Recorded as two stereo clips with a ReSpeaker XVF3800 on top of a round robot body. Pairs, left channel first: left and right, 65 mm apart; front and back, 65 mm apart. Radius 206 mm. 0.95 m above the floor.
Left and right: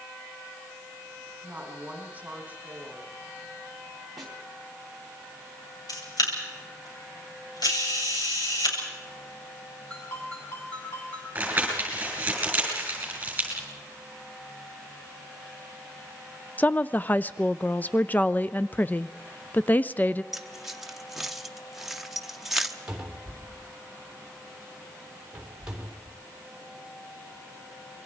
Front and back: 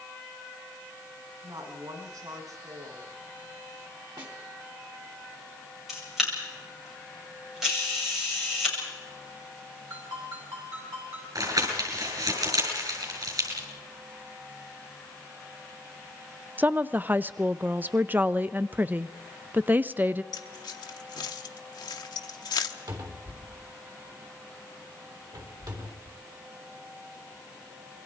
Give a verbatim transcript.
Not one charge failed. Some of the high school girls were jolly and pretty, but they stayed.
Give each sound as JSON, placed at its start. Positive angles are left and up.
{"t": 1.4, "sound": "a woman speaking", "azimuth_deg": -155, "distance_m": 9.5}
{"t": 4.2, "sound": "a snare drum", "azimuth_deg": -175, "distance_m": 3.5}
{"t": 5.9, "sound": "a camera shutter", "azimuth_deg": 95, "distance_m": 7.5}
{"t": 9.9, "sound": "a ringtone", "azimuth_deg": 155, "distance_m": 6.5}
{"t": 11.3, "sound": "crumpling", "azimuth_deg": -155, "distance_m": 6.5}
{"t": 16.6, "sound": "a woman speaking", "azimuth_deg": 135, "distance_m": 0.7}
{"t": 20.3, "sound": "keys jangling", "azimuth_deg": -5, "distance_m": 0.7}
{"t": 22.9, "sound": "a cupboard door", "azimuth_deg": -170, "distance_m": 3.5}